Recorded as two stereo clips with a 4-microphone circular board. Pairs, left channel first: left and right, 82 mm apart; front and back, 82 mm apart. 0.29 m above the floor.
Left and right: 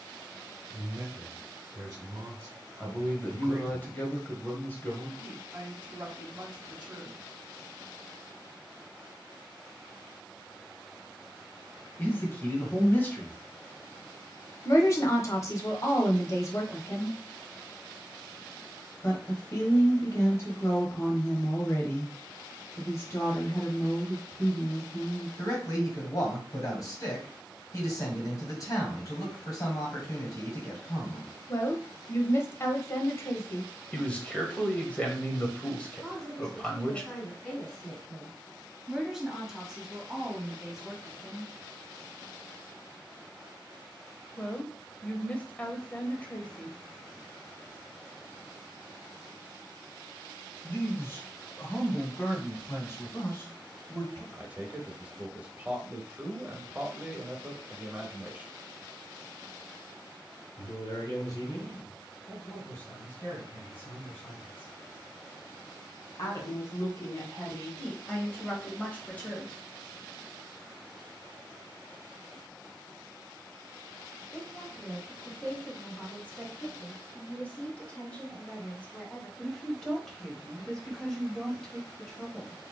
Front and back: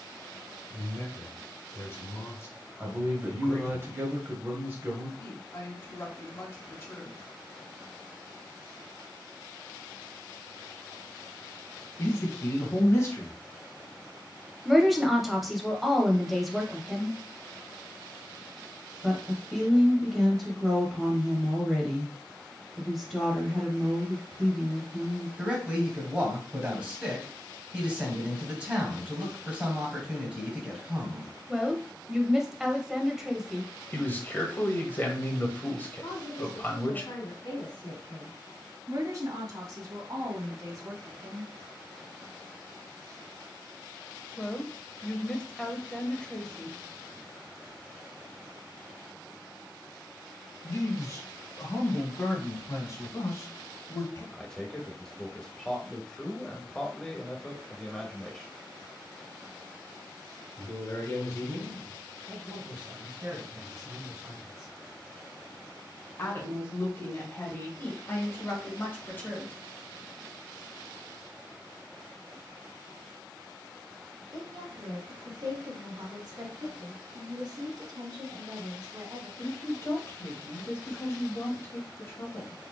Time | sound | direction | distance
0.7 | a man speaking | 40° right | 1.3 m
2.8 | a man speaking | 140° left | 1.3 m
5.2 | a woman speaking | 25° right | 1.2 m
12.0 | a man speaking | 35° left | 1.5 m
14.7 | a woman speaking | 90° left | 1.1 m
19.0 | a woman speaking | 90° left | 1.2 m
25.4 | a man speaking | 110° left | 2.5 m
31.5 | a woman speaking | 100° left | 1.0 m
33.9 | a man speaking | 35° left | 1.3 m
36.0 | a woman speaking | 5° left | 2.0 m
38.9 | a woman speaking | 175° right | 1.6 m
44.4 | a woman speaking | 60° left | 0.9 m
50.6 | a man speaking | 35° left | 2.5 m
54.3 | a man speaking | 65° right | 0.9 m
60.6 | a man speaking | 55° left | 2.5 m
62.3 | a man speaking | 145° left | 2.5 m
66.2 | a woman speaking | 55° left | 2.5 m
67.8 | a woman speaking | 30° left | 1.6 m
74.3 | a woman speaking | 160° left | 1.9 m
79.4 | a woman speaking | 10° left | 1.5 m